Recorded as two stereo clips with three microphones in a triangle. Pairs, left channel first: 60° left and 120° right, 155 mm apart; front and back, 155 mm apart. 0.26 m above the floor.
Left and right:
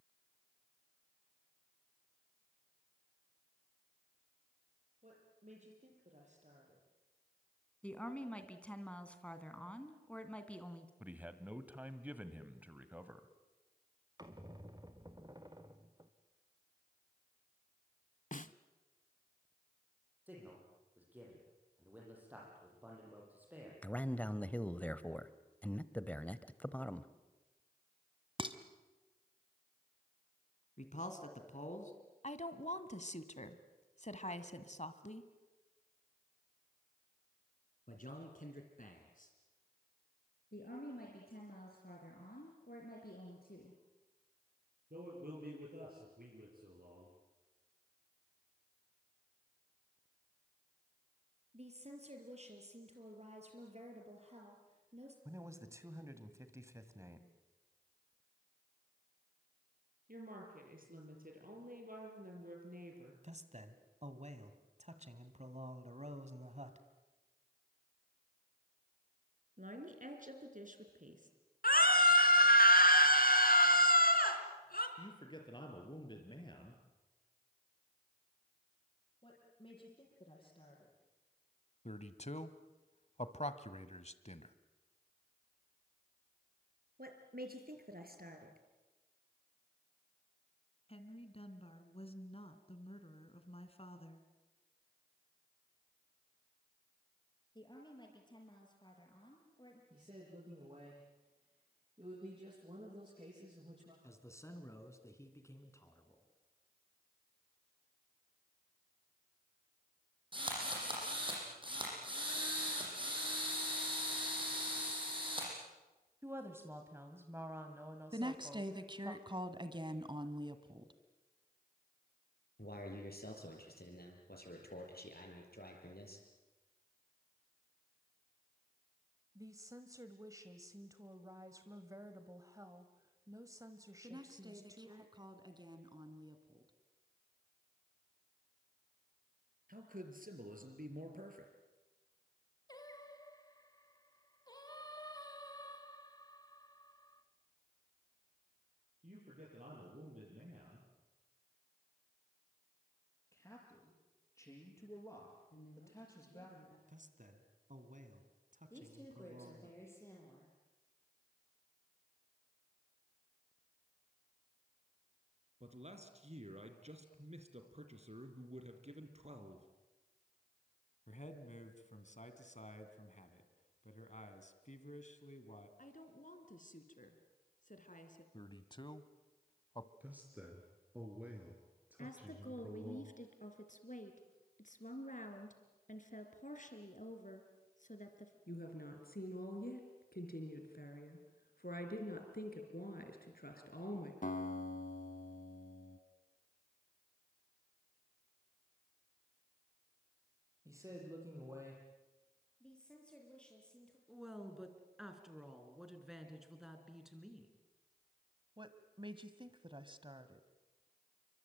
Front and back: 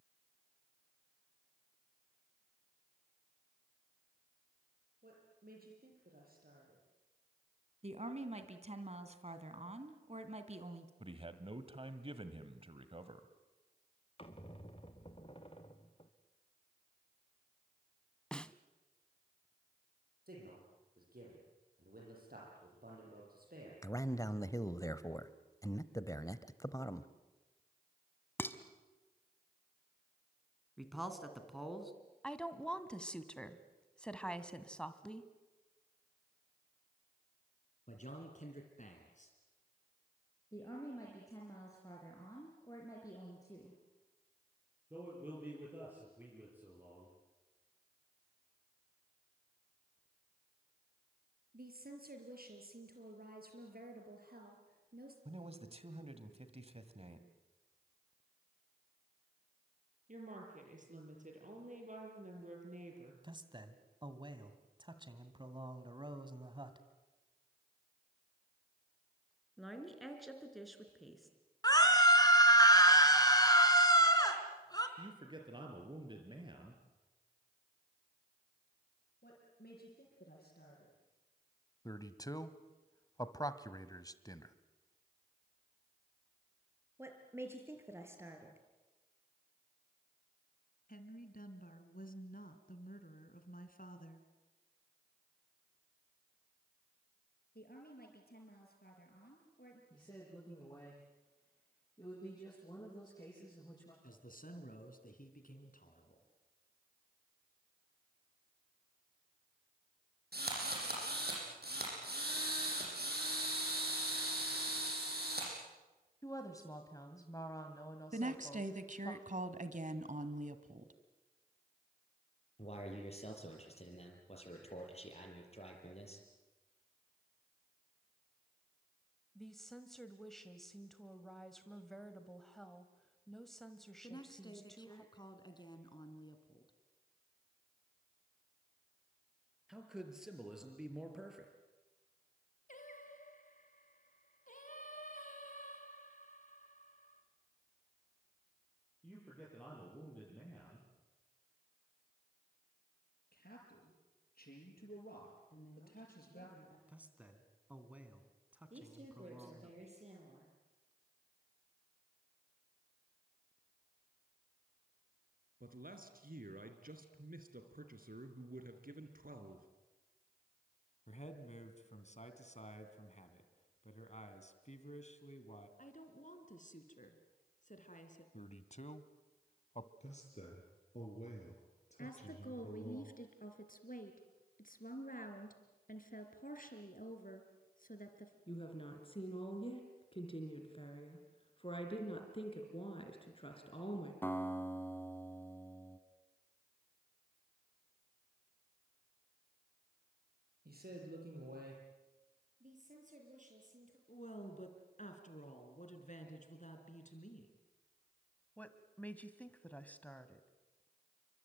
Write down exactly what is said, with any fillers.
What made you think that I started? The army might be ten miles farther on, or it might be only... But he had no time given him to recover. Signal was given, and the windlass stopped with abundant rope to spare. I ran down the hill, therefore, and met the baronet at the bottom. Repulsed at the polls? I don't want a suitor, said Hyacinth softly. By John Kendrick Bangs. The army might be ten miles farther on, or it might be only two. So it will be with us if we live so long. These censored wishes seem to arise from a veritable hell. No. When it was the two hundred fifty-fifth night. Your market is limited only by the number of neighbors. Just then, a wail, touching and prolonged, arose in the hut. Line the edge of the dish with paste. You forget that I'm a wounded man. What made you think that I started? thirty-two. A procurator's dinner. What made you think that I started? Henry Dunbar was not the murderer of my father. The army might be ten miles farther on, or... He said, looking away, it would be just one of those cases in which... As the sun rose, the heat became intolerable. Two other small towns, Marano and... The next day, the curate called again on Leopold. Why are you yourself so interested in them? Was her retort as she eyed me with dry grimness. These censored wishes seem to arise from a veritable hell. No censorship. The next day, the curate called again on Leopold. How could symbolism be more perfect? You forget that I'm a wounded man. Captive, chained to a rock, attaches back. Just then, a wail, touching These two groups are very similar. But last year I just missed a purchaser who would have given twelve. Her head moved from side to side from habit, but her eyes feverishly wide. I don't want a suitor, said Hyacinth. thirty-two. Up just then, a wail. As the gull relieved it of its weight, it swung round and fell partially over, so that the... You have not seen all yet, continued Faria, for I did not think it wise to trust all my... He said, looking away. These censored wishes seem to... Well, but after all, what advantage will that be to me? What made you think that I started?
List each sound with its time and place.
5.0 s a woman speaking: 160° right, 8 m
7.8 s a woman speaking: 140° left, 2 m
11.0 s a man speaking: 165° left, 1.4 m
14.2 s a squeak: 55° right, 2 m
18.3 s a snare drum: 85° left, 0.7 m
20.3 s a man speaking: 160° left, 9.5 m
23.8 s a man speaking: 5° right, 1.0 m
28.4 s dishes clattering: 70° right, 1.3 m
30.8 s a man speaking: 90° left, 2.5 m
32.2 s a woman speaking: 85° left, 1.6 m
37.9 s a man speaking: 35° left, 2.5 m
40.5 s a woman speaking: 70° left, 4 m
44.9 s a man speaking: 100° right, 5.5 m
51.5 s a woman speaking: 165° right, 5 m
55.2 s a man speaking: straight behind, 1.9 m
60.1 s a woman speaking: 145° right, 6.5 m
63.2 s a man speaking: 130° right, 2 m
69.6 s a woman speaking: 90° right, 4 m
71.6 s a scream: 65° left, 3.5 m
75.0 s a man speaking: 120° left, 4 m
79.2 s a woman speaking: 5° left, 6.5 m
81.8 s a man speaking: 55° left, 1.3 m
87.0 s a woman speaking: 105° right, 4.5 m
90.9 s a woman speaking: 10° left, 2.5 m
97.5 s a woman speaking: straight ahead, 6.5 m
99.9 s a man speaking: 65° right, 9 m
104.0 s a man speaking: 10° right, 3 m
110.3 s a drill: straight behind, 8.5 m
116.2 s a woman speaking: 55° right, 1.9 m
118.1 s a woman speaking: 170° right, 1.5 m
122.6 s a man speaking: 50° left, 6 m
129.3 s a woman speaking: 85° right, 1.6 m
134.0 s a woman speaking: 60° right, 3 m
139.7 s a man speaking: 95° right, 4.5 m
142.7 s singing: straight ahead, 1.3 m
149.0 s a man speaking: 80° right, 7 m
153.3 s a man speaking: 10° right, 6 m
155.5 s a woman speaking: 40° left, 8.5 m
156.9 s a man speaking: 100° right, 3 m
158.7 s a woman speaking: 135° left, 6.5 m
165.6 s a man speaking: 165° right, 3 m
171.1 s a man speaking: 30° left, 2.5 m
175.8 s a woman speaking: 30° left, 3 m
178.3 s a man speaking: 10° left, 1.4 m
180.0 s a man speaking: 40° right, 4 m
182.0 s a woman speaking: 25° left, 3 m
188.5 s a woman speaking: 55° left, 4 m
194.2 s a guitar: 75° left, 1.5 m
200.7 s a man speaking: 170° left, 7.5 m
202.6 s a woman speaking: 145° left, 7 m
204.1 s a woman speaking: 35° right, 4 m
208.6 s a woman speaking: 75° right, 1.6 m